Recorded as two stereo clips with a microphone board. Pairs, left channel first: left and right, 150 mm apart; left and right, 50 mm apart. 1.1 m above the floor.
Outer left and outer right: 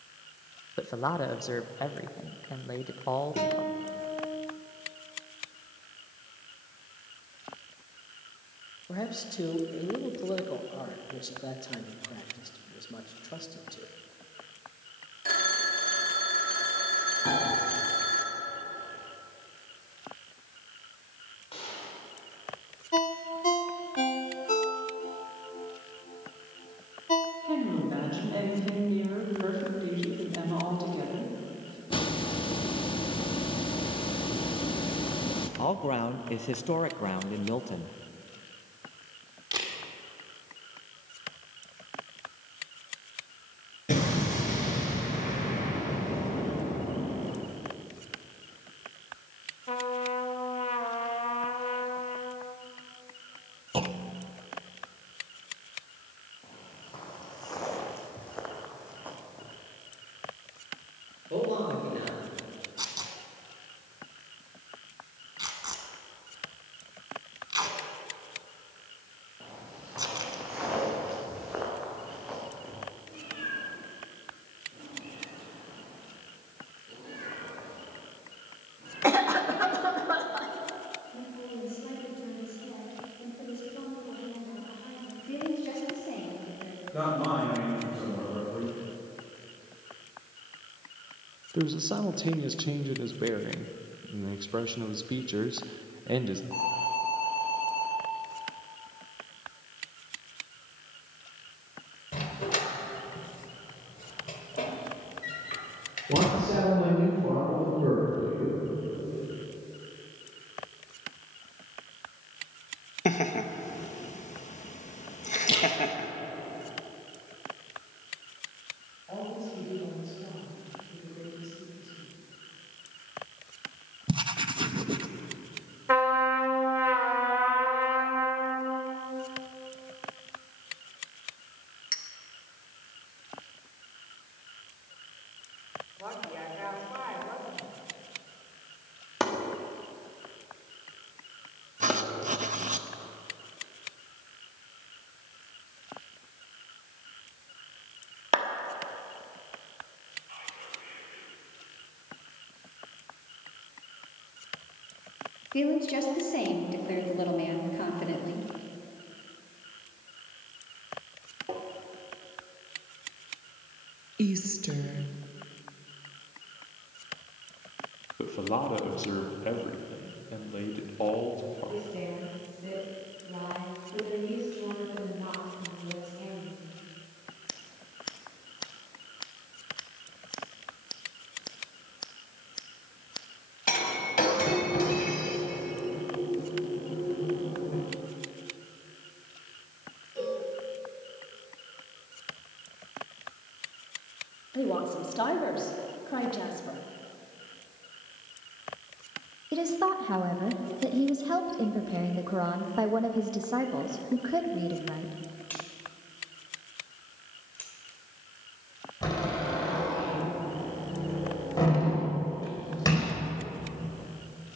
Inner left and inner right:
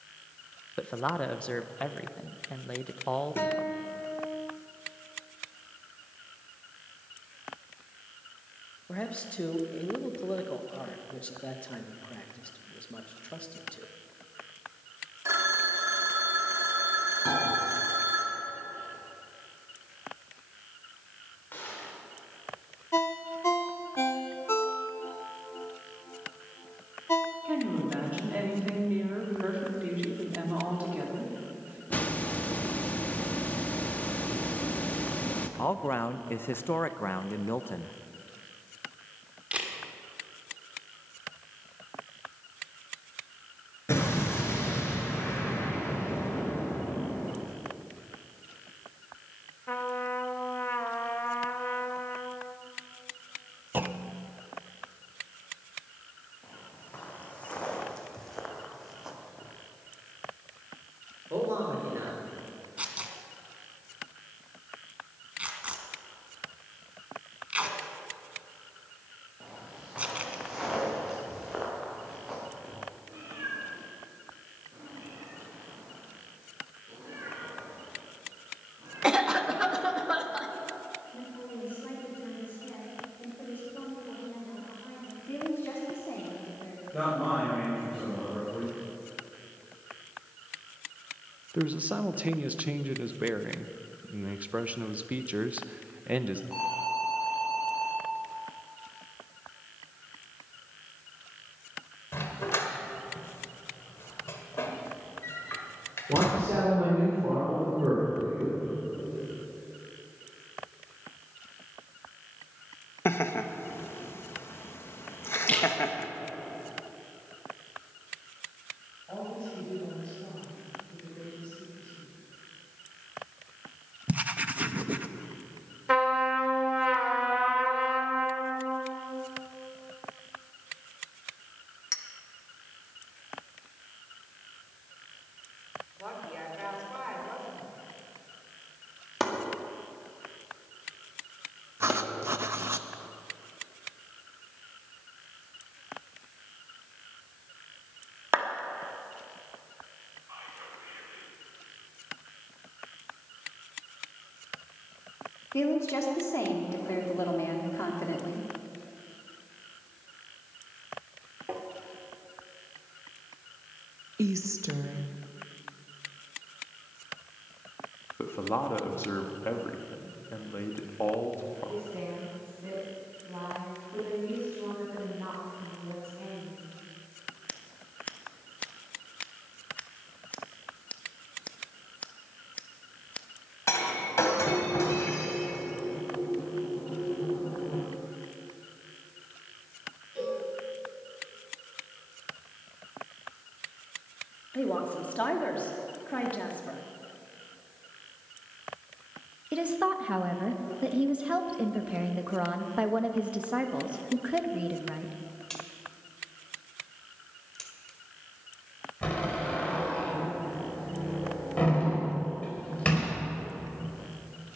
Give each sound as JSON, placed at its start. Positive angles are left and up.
{"t": 0.8, "sound": "a man speaking", "side_deg": 25, "distance_m": 0.7}
{"t": 3.4, "sound": "a guitar", "side_deg": 50, "distance_m": 1.4}
{"t": 8.9, "sound": "a man speaking", "side_deg": 25, "distance_m": 1.3}
{"t": 15.2, "sound": "a phone ringing", "side_deg": -70, "distance_m": 1.8}
{"t": 17.2, "sound": "a piano", "side_deg": 15, "distance_m": 6.0}
{"t": 21.5, "sound": "a gunshot", "side_deg": 40, "distance_m": 4.0}
{"t": 22.9, "sound": "a ringtone", "side_deg": 55, "distance_m": 1.2}
{"t": 27.4, "sound": "a woman speaking", "side_deg": -30, "distance_m": 3.0}
{"t": 31.9, "sound": "a hiss", "side_deg": 35, "distance_m": 0.8}
{"t": 35.6, "sound": "a man speaking", "side_deg": 50, "distance_m": 0.5}
{"t": 39.5, "sound": "a camera shutter", "side_deg": -30, "distance_m": 1.9}
{"t": 43.9, "sound": "an explosion", "side_deg": 60, "distance_m": 4.0}
{"t": 49.7, "sound": "a trumpet", "side_deg": 45, "distance_m": 0.7}
{"t": 53.7, "sound": "a clunk", "side_deg": -40, "distance_m": 0.6}
{"t": 56.4, "sound": "footsteps", "side_deg": 40, "distance_m": 3.5}
{"t": 61.3, "sound": "a man speaking", "side_deg": -65, "distance_m": 4.0}
{"t": 62.8, "sound": "tearing paper", "side_deg": -25, "distance_m": 1.5}
{"t": 69.4, "sound": "footsteps", "side_deg": -15, "distance_m": 6.0}
{"t": 73.1, "sound": "a cat meowing", "side_deg": -85, "distance_m": 5.5}
{"t": 79.0, "sound": "a cough", "side_deg": -15, "distance_m": 1.3}
{"t": 81.1, "sound": "a woman speaking", "side_deg": 40, "distance_m": 5.5}
{"t": 85.3, "sound": "a woman speaking", "side_deg": 55, "distance_m": 3.5}
{"t": 86.9, "sound": "a man speaking", "side_deg": -5, "distance_m": 5.0}
{"t": 91.5, "sound": "a man speaking", "side_deg": -30, "distance_m": 0.7}
{"t": 96.5, "sound": "an alarm", "side_deg": -20, "distance_m": 6.5}
{"t": 102.1, "sound": "a dog barking", "side_deg": 60, "distance_m": 1.6}
{"t": 106.1, "sound": "a man speaking", "side_deg": -60, "distance_m": 4.0}
{"t": 113.0, "sound": "laughter", "side_deg": 55, "distance_m": 1.1}
{"t": 115.5, "sound": "a camera shutter", "side_deg": 35, "distance_m": 4.0}
{"t": 119.1, "sound": "a woman speaking", "side_deg": 20, "distance_m": 7.0}
{"t": 124.1, "sound": "writing", "side_deg": -35, "distance_m": 0.6}
{"t": 125.9, "sound": "a trumpet", "side_deg": -15, "distance_m": 1.9}
{"t": 131.9, "sound": "a clink", "side_deg": 70, "distance_m": 0.9}
{"t": 136.0, "sound": "a woman speaking", "side_deg": -15, "distance_m": 3.5}
{"t": 139.2, "sound": "chopping", "side_deg": 0, "distance_m": 2.0}
{"t": 141.8, "sound": "writing", "side_deg": -55, "distance_m": 0.6}
{"t": 148.3, "sound": "a clap", "side_deg": -50, "distance_m": 1.3}
{"t": 150.3, "sound": "whispering", "side_deg": -75, "distance_m": 4.0}
{"t": 155.5, "sound": "a woman speaking", "side_deg": 65, "distance_m": 2.0}
{"t": 161.5, "sound": "tapping", "side_deg": -35, "distance_m": 1.6}
{"t": 164.2, "sound": "a woman speaking", "side_deg": -75, "distance_m": 0.9}
{"t": 168.2, "sound": "a man speaking", "side_deg": 50, "distance_m": 1.3}
{"t": 171.7, "sound": "a woman speaking", "side_deg": -55, "distance_m": 6.5}
{"t": 177.5, "sound": "scissors", "side_deg": 30, "distance_m": 0.6}
{"t": 183.7, "sound": "breaking glass", "side_deg": 70, "distance_m": 3.0}
{"t": 190.2, "sound": "a cowbell", "side_deg": -20, "distance_m": 4.5}
{"t": 194.5, "sound": "a woman speaking", "side_deg": 30, "distance_m": 1.7}
{"t": 199.5, "sound": "a woman speaking", "side_deg": -25, "distance_m": 1.3}
{"t": 205.5, "sound": "a crack", "side_deg": 10, "distance_m": 1.9}
{"t": 209.0, "sound": "a door slam", "side_deg": 25, "distance_m": 4.5}